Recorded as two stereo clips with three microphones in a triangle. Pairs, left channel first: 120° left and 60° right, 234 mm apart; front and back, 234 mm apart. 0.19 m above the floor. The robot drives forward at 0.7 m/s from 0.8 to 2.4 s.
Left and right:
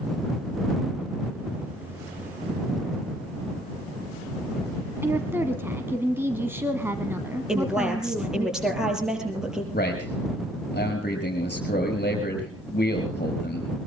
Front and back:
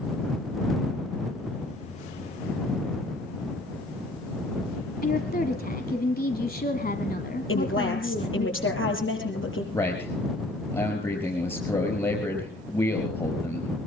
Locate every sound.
5.0 s a woman speaking: 15° left, 1.3 m
7.5 s a woman speaking: 25° left, 5 m
9.7 s a man speaking: 70° left, 4.5 m